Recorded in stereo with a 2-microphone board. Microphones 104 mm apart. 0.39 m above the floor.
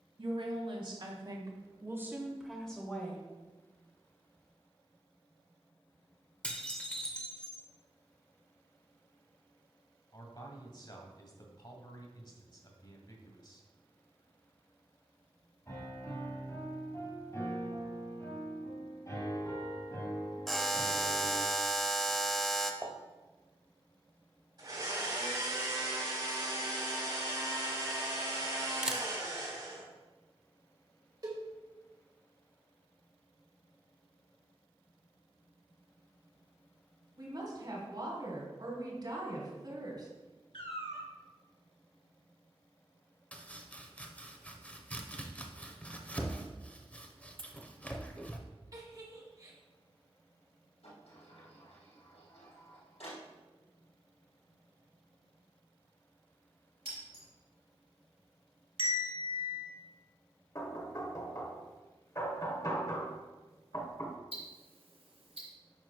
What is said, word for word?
Your illness, I think, will soon pass away. Our body itself is the pulmonary instance of the ambiguous. We must have water, or we die of thirst.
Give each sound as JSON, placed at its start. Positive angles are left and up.
{"t": 0.2, "sound": "a woman speaking", "side_deg": -60, "distance_m": 2.5}
{"t": 6.4, "sound": "dishes clattering", "side_deg": 10, "distance_m": 0.9}
{"t": 10.1, "sound": "a man speaking", "side_deg": 45, "distance_m": 2.0}
{"t": 15.7, "sound": "a piano", "side_deg": 30, "distance_m": 1.7}
{"t": 20.5, "sound": "a buzzer", "side_deg": 0, "distance_m": 0.6}
{"t": 22.8, "sound": "a pop", "side_deg": -20, "distance_m": 1.0}
{"t": 24.6, "sound": "a blender", "side_deg": -45, "distance_m": 2.5}
{"t": 28.8, "sound": "a camera shutter", "side_deg": -5, "distance_m": 0.5}
{"t": 31.2, "sound": "a cowbell", "side_deg": -40, "distance_m": 1.8}
{"t": 37.2, "sound": "a woman speaking", "side_deg": -40, "distance_m": 2.5}
{"t": 40.5, "sound": "a cat meowing", "side_deg": 55, "distance_m": 1.1}
{"t": 43.3, "sound": "chopping", "side_deg": 10, "distance_m": 0.7}
{"t": 47.4, "sound": "a dropped coin", "side_deg": -55, "distance_m": 0.5}
{"t": 48.7, "sound": "a giggle", "side_deg": -40, "distance_m": 1.4}
{"t": 50.8, "sound": "a sliding door", "side_deg": 75, "distance_m": 3.5}
{"t": 56.9, "sound": "breaking glass", "side_deg": -60, "distance_m": 3.0}
{"t": 58.8, "sound": "a bell", "side_deg": -65, "distance_m": 1.8}
{"t": 60.5, "sound": "knocking", "side_deg": 30, "distance_m": 1.1}
{"t": 64.3, "sound": "ticking", "side_deg": -75, "distance_m": 2.0}